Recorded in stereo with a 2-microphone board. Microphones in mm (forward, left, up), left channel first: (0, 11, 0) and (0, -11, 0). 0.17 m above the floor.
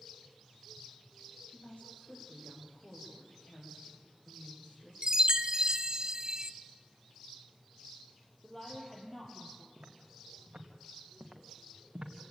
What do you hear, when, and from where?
1.5 s a woman speaking: 80° left, 9.5 m
5.0 s a chime: 35° right (ahead or behind), 0.8 m
8.4 s a woman speaking: 15° left (ahead or behind), 5.5 m
9.8 s footsteps: 45° right (ahead or behind), 4.5 m; by 12.1 s 30° right (ahead or behind), 3.5 m